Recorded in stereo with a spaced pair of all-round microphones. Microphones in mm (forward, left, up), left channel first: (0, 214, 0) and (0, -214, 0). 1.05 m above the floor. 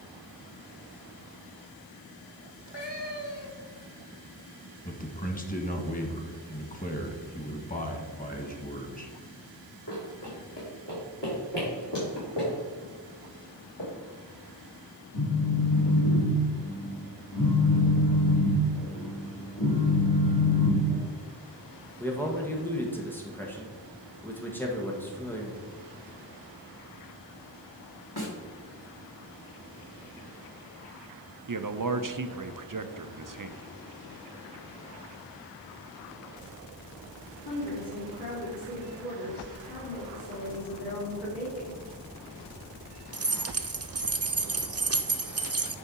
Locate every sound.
2.4 s a cat meowing: 70° left (ahead or behind), 1.6 m
4.8 s a man speaking: 20° left (ahead or behind), 1.3 m
9.9 s running footsteps: 70° left (ahead or behind), 4 m; by 13.9 s 75° left (ahead or behind), 6 m
15.1 s a phone buzzing: 80° left, 2 m
22.0 s a man speaking: 5° left (ahead or behind), 1.4 m
28.2 s a snare drum: 60° left (ahead or behind), 1.6 m
31.5 s a man speaking: 50° right (ahead or behind), 0.6 m
37.5 s a woman speaking: 65° left (ahead or behind), 2 m
43.1 s keys jangling: 35° right (ahead or behind), 0.5 m